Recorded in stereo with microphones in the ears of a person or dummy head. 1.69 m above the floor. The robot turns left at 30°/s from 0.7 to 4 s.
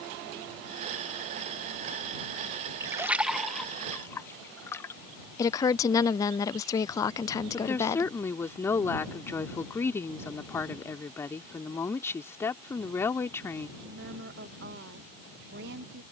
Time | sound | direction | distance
2.8 | a splash | 20° right (ahead or behind) | ?
5.4 | a woman speaking | 25° left (ahead or behind) | ?
7.5 | a woman speaking | 15° left (ahead or behind) | ?
13.8 | a woman speaking | 65° right (ahead or behind) | ?